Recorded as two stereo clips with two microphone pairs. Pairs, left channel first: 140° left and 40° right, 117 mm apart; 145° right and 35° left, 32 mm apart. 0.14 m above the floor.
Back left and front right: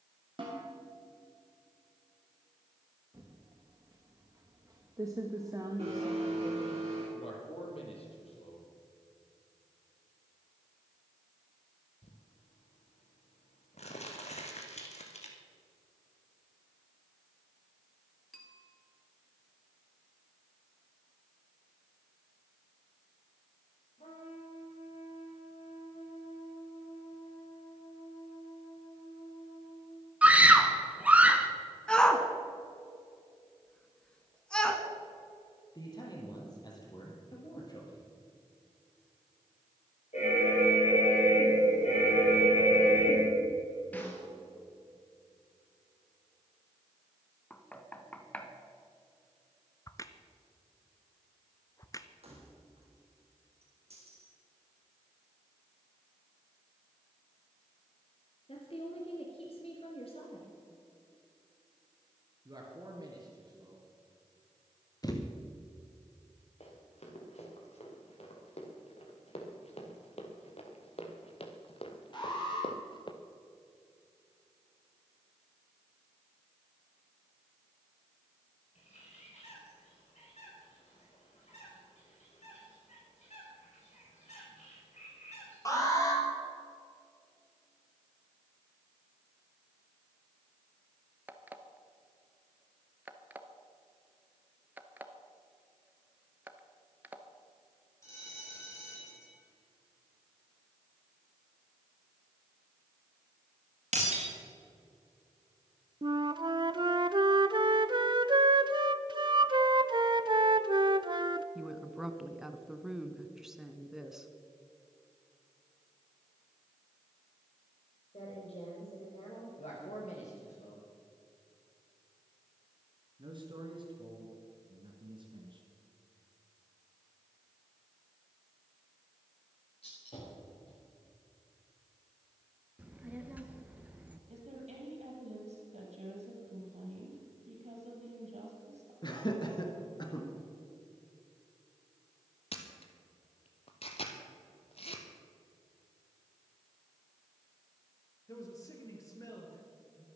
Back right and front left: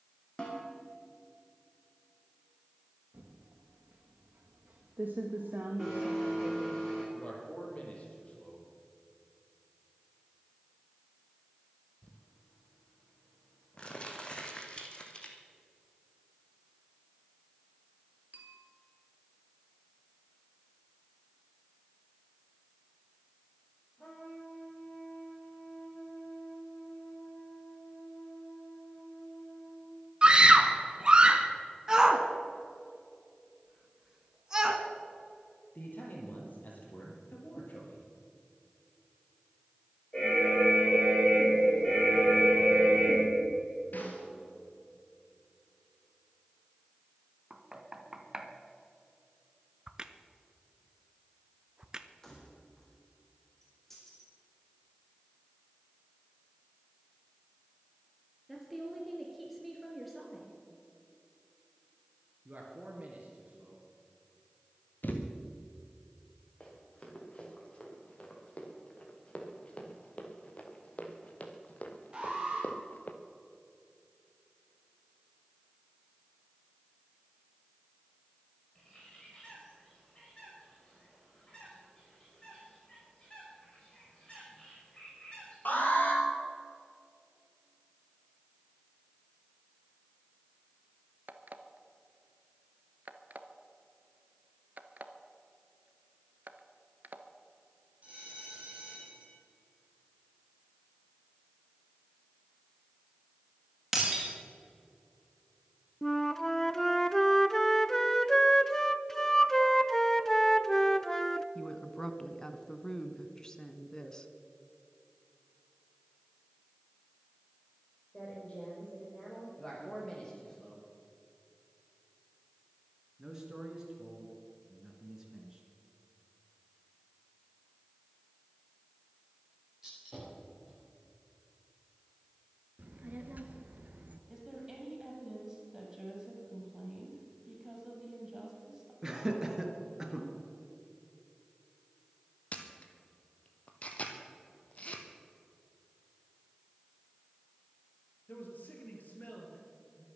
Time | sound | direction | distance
0.4 | a snare drum | 85° right | 4.5 m
3.1 | typing on a keyboard | 20° left | 2.5 m
5.8 | a blender | 70° right | 6.5 m
7.1 | a man speaking | 170° left | 4 m
12.0 | crumpling | 155° left | 2 m
18.3 | a bell | 50° left | 3 m
24.0 | a trumpet | 155° left | 4.5 m
30.2 | a scream | 30° left | 1.4 m
31.9 | a shout | 70° left | 1.1 m
35.8 | a man speaking | 170° right | 4 m
40.1 | an alarm | 145° left | 7 m
43.9 | a snare drum | 150° right | 3 m
47.5 | knocking | 75° left | 1.3 m
49.9 | a crack | 90° left | 0.8 m
52.2 | keys jangling | 70° right | 5 m
58.5 | a woman speaking | 120° left | 2.5 m
62.5 | a man speaking | 5° left | 2.5 m
65.0 | a thud | 165° right | 2 m
66.6 | running footsteps | 160° left | 5 m
72.1 | an alarm | 95° left | 5 m
78.8 | a bird | 150° left | 6.5 m
85.7 | an alarm | 160° right | 4 m
91.3 | an alarm clock | 35° left | 1.0 m
98.0 | a bell | 80° left | 6.5 m
103.9 | breaking glass | 45° right | 4.5 m
106.0 | a flute | 70° right | 0.5 m
111.5 | a woman speaking | 125° right | 1.0 m
118.1 | a woman speaking | 160° left | 6 m
119.6 | a man speaking | 145° left | 6 m
123.2 | a man speaking | 30° right | 2.5 m
129.8 | a gunshot | 105° left | 7 m
132.8 | a child speaking | 35° left | 1.4 m
134.3 | a woman speaking | 35° right | 4.5 m
139.0 | laughter | 100° left | 2.5 m
142.5 | a camera shutter | 170° left | 1.6 m
148.3 | a man speaking | 165° right | 3.5 m